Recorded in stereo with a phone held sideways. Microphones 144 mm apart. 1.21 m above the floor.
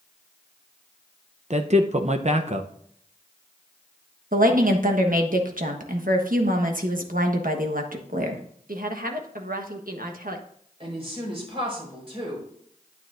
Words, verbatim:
That did put my back up. The lightning and thunder made Dick jump, and for a few moments he was blinded by the electric glare. She had a habit of writing in italic. And as soon as possible, too.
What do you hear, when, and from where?
1.5 s a man speaking: 50° right (ahead or behind), 0.8 m
4.3 s a woman speaking: 75° right (ahead or behind), 1.3 m
8.7 s a woman speaking: 85° right, 1.2 m
10.8 s a woman speaking: 40° right (ahead or behind), 4.5 m